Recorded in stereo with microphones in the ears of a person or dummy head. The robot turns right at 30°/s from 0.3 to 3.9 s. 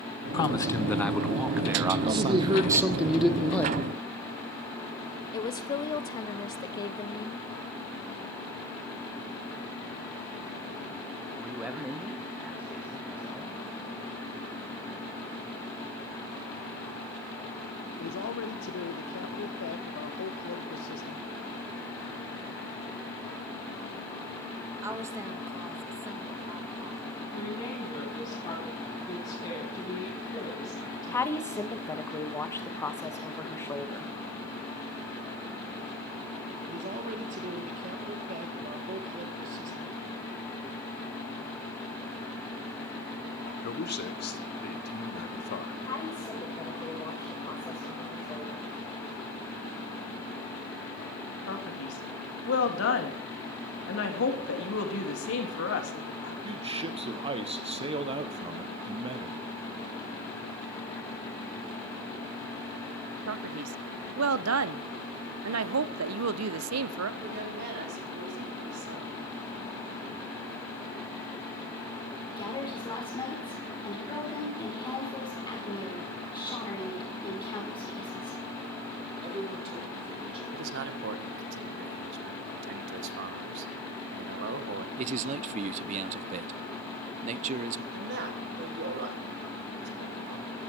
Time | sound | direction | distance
0.3 | a man speaking | 155° left | 0.6 m
2.0 | a man speaking | 35° right | 1.3 m
5.3 | a woman speaking | 20° left (ahead or behind) | 0.6 m
11.4 | a man speaking | 5° right (ahead or behind) | 1.0 m
18.0 | a man speaking | 70° left (ahead or behind) | 0.7 m
24.8 | a woman speaking | 15° right (ahead or behind) | 1.5 m
27.3 | a woman speaking | 30° left (ahead or behind) | 9.5 m
31.1 | a woman speaking | 10° left (ahead or behind) | 1.3 m
36.7 | a man speaking | 45° right (ahead or behind) | 1.5 m
43.4 | a man speaking | 50° left (ahead or behind) | 1.2 m
45.8 | a woman speaking | 20° left (ahead or behind) | 7 m
51.5 | a man speaking | 65° left (ahead or behind) | 3 m
56.4 | a man speaking | 30° right (ahead or behind) | 1.2 m
63.3 | a man speaking | 80° right | 0.8 m
67.2 | a woman speaking | 55° right (ahead or behind) | 5 m
72.3 | a woman speaking | 20° left (ahead or behind) | 4.5 m
79.2 | a man speaking | 30° right (ahead or behind) | 10 m
80.5 | a man speaking | 65° right (ahead or behind) | 1.6 m
85.0 | a man speaking | 35° right (ahead or behind) | 0.7 m
87.9 | a man speaking | 60° right (ahead or behind) | 3 m